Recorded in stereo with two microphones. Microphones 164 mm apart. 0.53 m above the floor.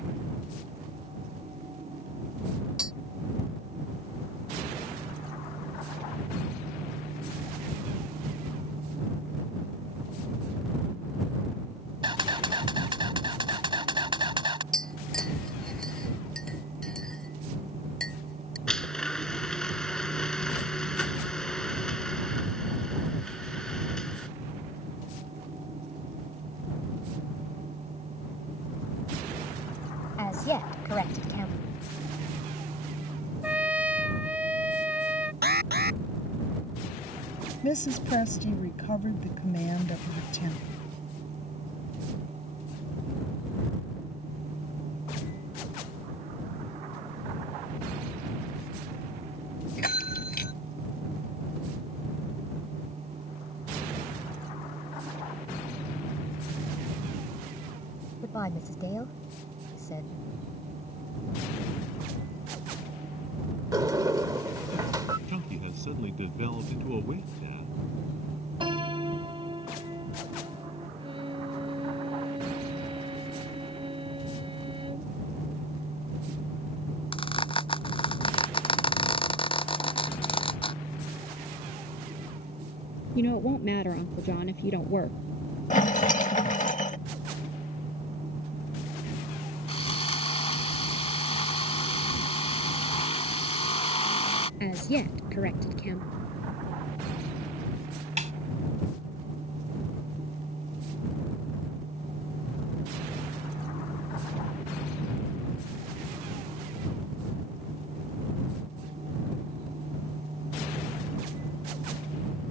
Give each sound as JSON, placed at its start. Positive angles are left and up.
{"t": 2.8, "sound": "tapping", "side_deg": -5}
{"t": 12.0, "sound": "a camera shutter", "side_deg": -30}
{"t": 14.7, "sound": "tapping", "side_deg": 5}
{"t": 18.7, "sound": "a blender", "side_deg": 5}
{"t": 30.2, "sound": "a woman speaking", "side_deg": 15}
{"t": 33.4, "sound": "a trumpet", "side_deg": -10}
{"t": 35.4, "sound": "an alarm", "side_deg": -80}
{"t": 37.6, "sound": "a woman speaking", "side_deg": 50}
{"t": 49.8, "sound": "a bell", "side_deg": 70}
{"t": 58.2, "sound": "a woman speaking", "side_deg": 20}
{"t": 63.7, "sound": "a sliding door", "side_deg": -20}
{"t": 65.3, "sound": "a man speaking", "side_deg": -45}
{"t": 68.6, "sound": "a piano", "side_deg": -30}
{"t": 71.0, "sound": "a violin", "side_deg": -30}
{"t": 77.1, "sound": "a squeak", "side_deg": 35}
{"t": 83.2, "sound": "a woman speaking", "side_deg": 85}
{"t": 85.7, "sound": "a rattle", "side_deg": 50}
{"t": 89.7, "sound": "sawing", "side_deg": 40}
{"t": 94.6, "sound": "a woman speaking", "side_deg": 80}
{"t": 98.2, "sound": "a snare drum", "side_deg": -45}